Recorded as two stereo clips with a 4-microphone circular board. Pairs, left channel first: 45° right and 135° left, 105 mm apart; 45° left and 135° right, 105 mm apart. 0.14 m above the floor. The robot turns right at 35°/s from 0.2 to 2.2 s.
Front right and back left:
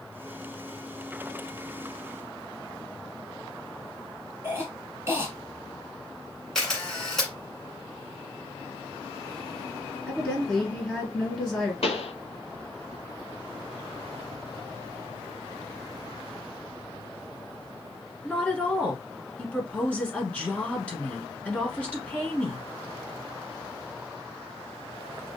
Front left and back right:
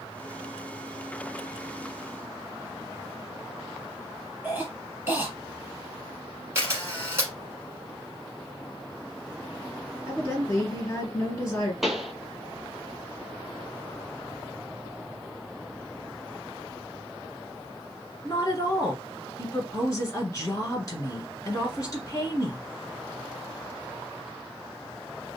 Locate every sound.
4.4 s a cough: 175° left, 1.2 m
6.5 s a camera shutter: 125° right, 1.3 m
10.1 s a woman speaking: 30° left, 1.7 m
11.8 s a pop: 45° right, 0.5 m
18.2 s a woman speaking: 20° left, 1.3 m